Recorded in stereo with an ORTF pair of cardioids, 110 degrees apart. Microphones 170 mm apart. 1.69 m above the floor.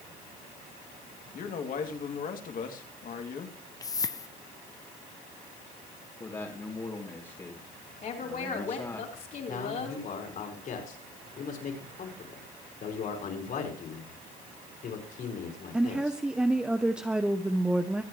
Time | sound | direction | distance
1.3 | a man speaking | 55° left | 2.5 m
3.8 | a whoosh | 20° left | 0.6 m
6.2 | a man speaking | 25° left | 2.5 m
8.0 | a woman speaking | 55° left | 4 m
9.5 | a man speaking | 55° left | 4.5 m
15.7 | a woman speaking | 5° right | 0.7 m